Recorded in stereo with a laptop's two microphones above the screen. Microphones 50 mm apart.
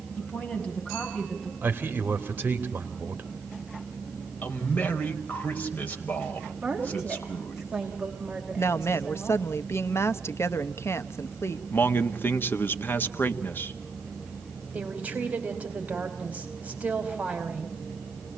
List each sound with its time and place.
0.2 s a woman speaking: 25° left (ahead or behind), 10 m; by 1.5 s 15° left (ahead or behind), 10 m
1.6 s a man speaking: 35° right (ahead or behind), 3 m
4.4 s a man speaking: 30° left (ahead or behind), 5 m
6.6 s a woman speaking: 15° right (ahead or behind), 5 m
8.6 s a woman speaking: 60° left (ahead or behind), 1.0 m
11.7 s a man speaking: 45° left (ahead or behind), 1.8 m
14.7 s a woman speaking: 30° right (ahead or behind), 4.5 m